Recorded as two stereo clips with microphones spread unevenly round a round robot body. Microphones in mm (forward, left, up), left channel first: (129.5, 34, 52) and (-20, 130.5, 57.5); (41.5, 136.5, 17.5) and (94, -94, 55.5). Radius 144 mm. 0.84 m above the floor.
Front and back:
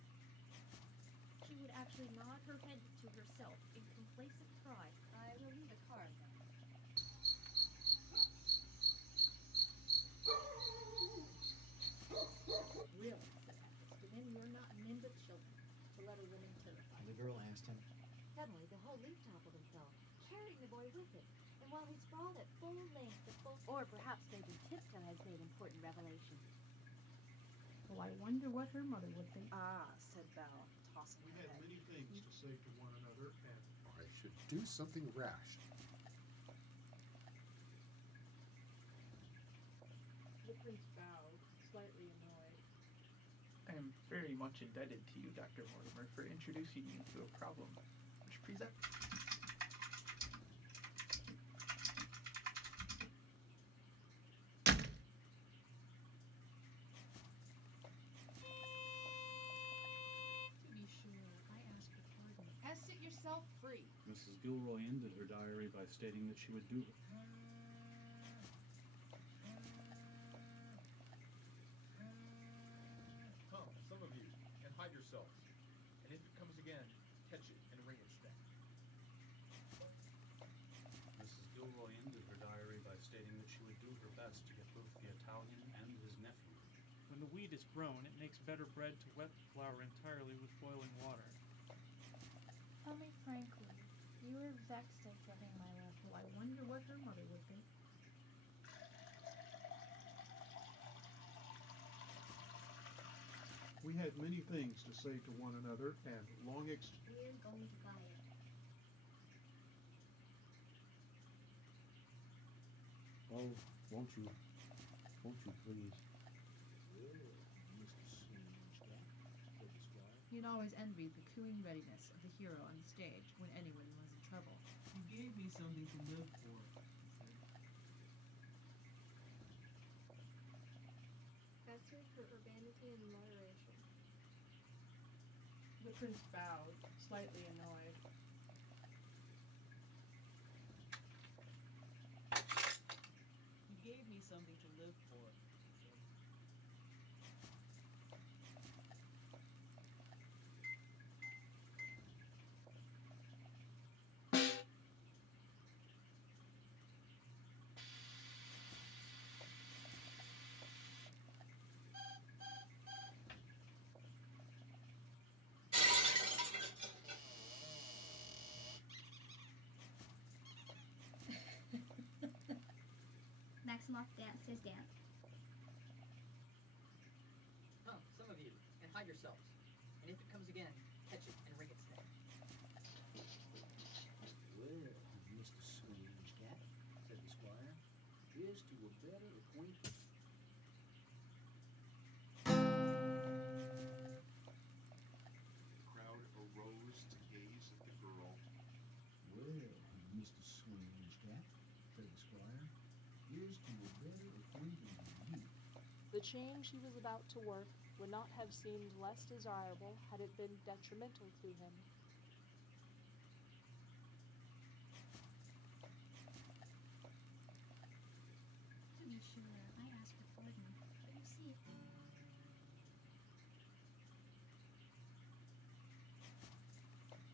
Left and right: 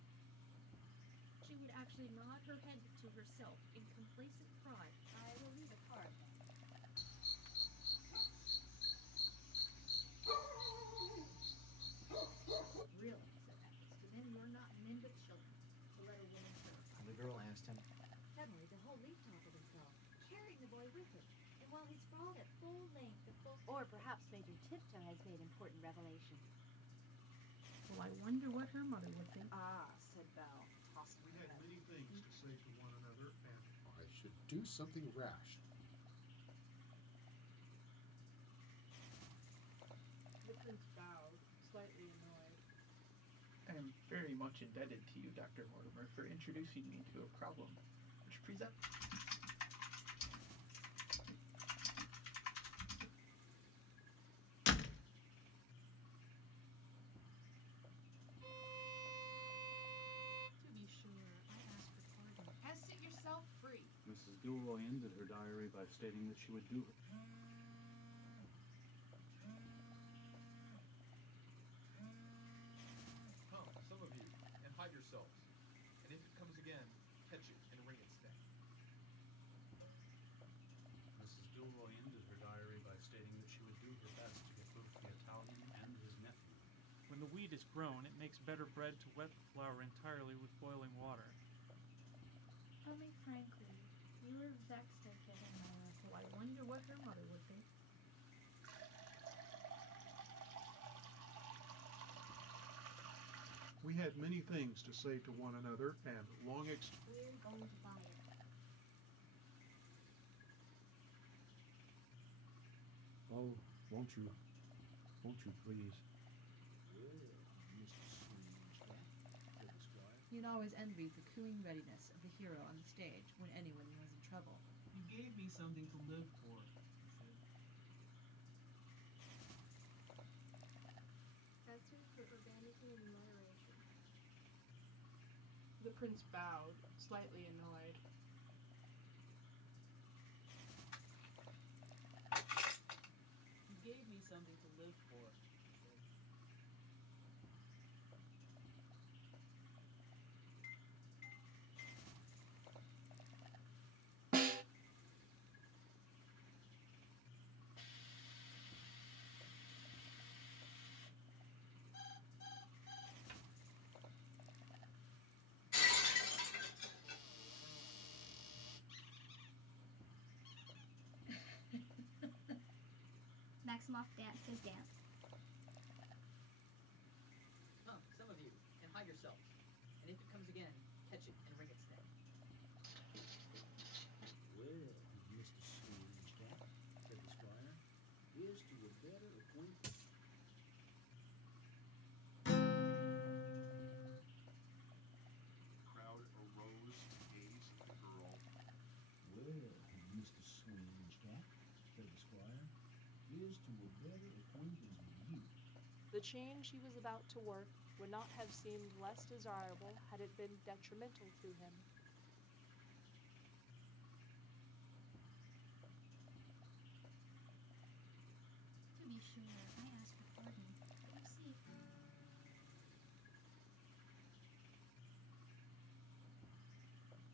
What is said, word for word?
She would actually nod her head to herself in complacent pride. I will leave a card, then. Really, said Atlas, do men you're not men but children to let a woman terrify. The girl asked him. Suddenly, the whole leap toppled himself, carrying the boy with him, and while he sprawled at full length, the full... Or perhaps Lady Tiptoe has made important revelation. Well, I wonder what her mother would think. Ah, said Belle, tossing her head. We had many things to say to one another, and... I should do something rash. The prince bowed, slightly annoyed. I am very much indebted to you, Doctor Mortimer, for introducing me to a problem which presents... To be sure, I ask your pardon. And sit yourself free. Missus Gilroy ended her diary by stating that she would do her... Come, some of you, and hide yourselves, and if it comes again, catch it and wring its neck. Missus Gilroy ended her diary by stating that she would do her best to get both the Italian and his nephew. When the wheat is grown, it makes better bread to wet the flour entirely with boiling water. Tell me frankly, you were vexed at getting my love. Well, I wonder what her mother would think. We had many things to say to one another, and long ex- We're going to buy it. Oh, won't you? Won't you, please? Well, Mister Swinge Cap, said the squire. He had always envied the cooing readiness of the hero on the stage when anyone was in trouble. You gave me something to live for, he said. Essay for Urbanity and Moderation. The prince bowed, slightly annoyed. You gave me something to live for, he said. Maximoff danced his dance. Come, some of you, and hide yourselves, and if it comes again, catch it and wring its neck. Well, Mister Swinge Cap, said the squire, here's to a better acquaintance. The crowd arose to gaze at the girl. Well, Mister Swinge Cap, said the squire, here's to a better acquaintance with you. The change he was about to work would not have seemed less desirable had it been detrimental to him. To be sure, I ask your pardon, but you see...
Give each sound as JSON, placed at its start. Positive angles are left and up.
{"t": 1.4, "sound": "a woman speaking", "azimuth_deg": -125, "distance_m": 0.7}
{"t": 5.1, "sound": "a woman speaking", "azimuth_deg": 125, "distance_m": 1.5}
{"t": 7.0, "sound": "a dog barking", "azimuth_deg": 120, "distance_m": 2.0}
{"t": 12.9, "sound": "a woman speaking", "azimuth_deg": 95, "distance_m": 2.5}
{"t": 17.0, "sound": "a man speaking", "azimuth_deg": 180, "distance_m": 1.0}
{"t": 18.4, "sound": "a woman speaking", "azimuth_deg": 85, "distance_m": 1.0}
{"t": 23.7, "sound": "a woman speaking", "azimuth_deg": 35, "distance_m": 0.7}
{"t": 27.9, "sound": "a woman speaking", "azimuth_deg": -100, "distance_m": 0.7}
{"t": 29.5, "sound": "a woman speaking", "azimuth_deg": 120, "distance_m": 1.4}
{"t": 31.2, "sound": "a man speaking", "azimuth_deg": 100, "distance_m": 2.5}
{"t": 33.9, "sound": "a man speaking", "azimuth_deg": 95, "distance_m": 0.8}
{"t": 40.4, "sound": "a woman speaking", "azimuth_deg": -65, "distance_m": 1.1}
{"t": 43.7, "sound": "a man speaking", "azimuth_deg": -115, "distance_m": 0.9}
{"t": 48.8, "sound": "typing on a keyboard", "azimuth_deg": 115, "distance_m": 2.5}
{"t": 54.7, "sound": "a door slam", "azimuth_deg": 130, "distance_m": 0.6}
{"t": 58.4, "sound": "a violin", "azimuth_deg": 0, "distance_m": 0.7}
{"t": 60.6, "sound": "a woman speaking", "azimuth_deg": -40, "distance_m": 1.0}
{"t": 62.6, "sound": "a woman speaking", "azimuth_deg": 100, "distance_m": 2.0}
{"t": 64.0, "sound": "a man speaking", "azimuth_deg": 180, "distance_m": 0.5}
{"t": 67.0, "sound": "a phone buzzing", "azimuth_deg": -85, "distance_m": 1.5}
{"t": 73.5, "sound": "a man speaking", "azimuth_deg": -50, "distance_m": 1.7}
{"t": 79.8, "sound": "a cowbell", "azimuth_deg": 125, "distance_m": 1.9}
{"t": 81.2, "sound": "a man speaking", "azimuth_deg": 140, "distance_m": 1.7}
{"t": 87.1, "sound": "a man speaking", "azimuth_deg": -50, "distance_m": 0.5}
{"t": 92.8, "sound": "a woman speaking", "azimuth_deg": 75, "distance_m": 1.0}
{"t": 96.0, "sound": "a woman speaking", "azimuth_deg": -45, "distance_m": 1.2}
{"t": 98.6, "sound": "a running tap", "azimuth_deg": -50, "distance_m": 0.6}
{"t": 103.8, "sound": "a man speaking", "azimuth_deg": -105, "distance_m": 0.5}
{"t": 107.1, "sound": "a woman speaking", "azimuth_deg": -65, "distance_m": 1.9}
{"t": 113.3, "sound": "a man speaking", "azimuth_deg": -90, "distance_m": 0.5}
{"t": 116.9, "sound": "a man speaking", "azimuth_deg": -60, "distance_m": 0.9}
{"t": 120.3, "sound": "a woman speaking", "azimuth_deg": -25, "distance_m": 1.1}
{"t": 124.9, "sound": "a woman speaking", "azimuth_deg": -95, "distance_m": 2.0}
{"t": 131.7, "sound": "a woman speaking", "azimuth_deg": 105, "distance_m": 1.6}
{"t": 135.8, "sound": "a woman speaking", "azimuth_deg": -100, "distance_m": 1.7}
{"t": 140.9, "sound": "crushing", "azimuth_deg": 130, "distance_m": 2.5}
{"t": 143.7, "sound": "a woman speaking", "azimuth_deg": -10, "distance_m": 1.0}
{"t": 150.6, "sound": "a microwave", "azimuth_deg": 145, "distance_m": 1.0}
{"t": 154.3, "sound": "a snare drum", "azimuth_deg": -30, "distance_m": 0.6}
{"t": 157.8, "sound": "a hiss", "azimuth_deg": 140, "distance_m": 2.0}
{"t": 161.9, "sound": "an alarm clock", "azimuth_deg": 110, "distance_m": 1.8}
{"t": 163.3, "sound": "a cupboard door", "azimuth_deg": -60, "distance_m": 1.6}
{"t": 165.7, "sound": "breaking glass", "azimuth_deg": 95, "distance_m": 2.5}
{"t": 167.0, "sound": "a cupboard door", "azimuth_deg": 105, "distance_m": 2.0}
{"t": 168.9, "sound": "a squeak", "azimuth_deg": 90, "distance_m": 1.8}
{"t": 171.3, "sound": "a giggle", "azimuth_deg": 95, "distance_m": 2.0}
{"t": 173.6, "sound": "a woman speaking", "azimuth_deg": -35, "distance_m": 1.5}
{"t": 177.8, "sound": "a man speaking", "azimuth_deg": 125, "distance_m": 2.0}
{"t": 182.8, "sound": "writing", "azimuth_deg": -90, "distance_m": 0.8}
{"t": 184.5, "sound": "a man speaking", "azimuth_deg": 130, "distance_m": 1.5}
{"t": 189.8, "sound": "a dropped coin", "azimuth_deg": -105, "distance_m": 1.0}
{"t": 192.4, "sound": "a guitar", "azimuth_deg": 55, "distance_m": 0.7}
{"t": 195.8, "sound": "a man speaking", "azimuth_deg": 100, "distance_m": 2.5}
{"t": 199.2, "sound": "a man speaking", "azimuth_deg": 160, "distance_m": 1.3}
{"t": 206.1, "sound": "a woman speaking", "azimuth_deg": 25, "distance_m": 0.5}
{"t": 218.9, "sound": "a woman speaking", "azimuth_deg": -40, "distance_m": 1.3}
{"t": 221.6, "sound": "a guitar", "azimuth_deg": 95, "distance_m": 2.5}